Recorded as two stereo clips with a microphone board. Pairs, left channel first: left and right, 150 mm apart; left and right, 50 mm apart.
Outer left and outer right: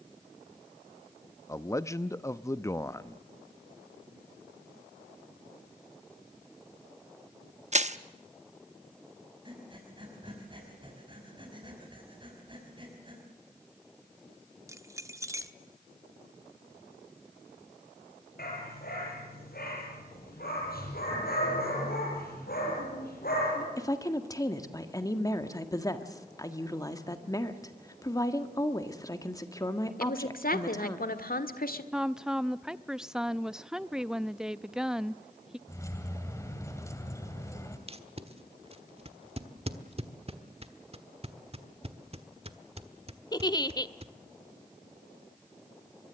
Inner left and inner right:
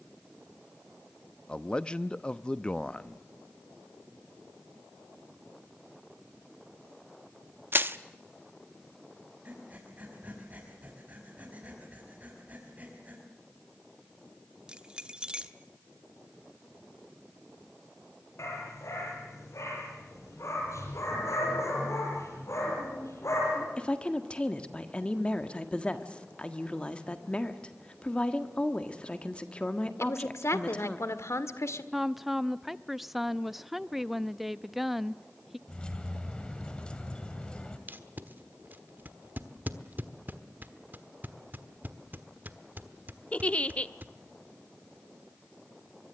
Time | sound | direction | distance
1.5 | a man speaking | 20° left (ahead or behind) | 0.6 m
7.7 | crushing | 50° right (ahead or behind) | 0.9 m
9.4 | breathing | 35° right (ahead or behind) | 5 m
14.7 | keys jangling | 20° right (ahead or behind) | 1.0 m
18.4 | a dog barking | 85° left | 7 m
23.8 | a woman speaking | 20° left (ahead or behind) | 1.6 m
30.0 | a woman speaking | 75° left (ahead or behind) | 1.7 m
31.9 | a woman speaking | 5° right (ahead or behind) | 0.6 m
35.7 | keys jangling | 20° left (ahead or behind) | 2.5 m
37.9 | tape being pulled | 40° right (ahead or behind) | 1.3 m
43.3 | a giggle | 25° left (ahead or behind) | 0.7 m